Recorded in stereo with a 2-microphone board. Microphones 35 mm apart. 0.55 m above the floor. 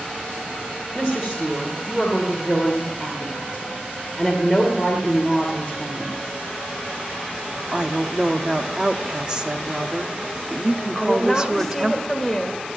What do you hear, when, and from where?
0.9 s a woman speaking: 15° right (ahead or behind), 2.5 m
7.7 s a woman speaking: 25° right (ahead or behind), 0.7 m
11.0 s a woman speaking: 5° left (ahead or behind), 1.8 m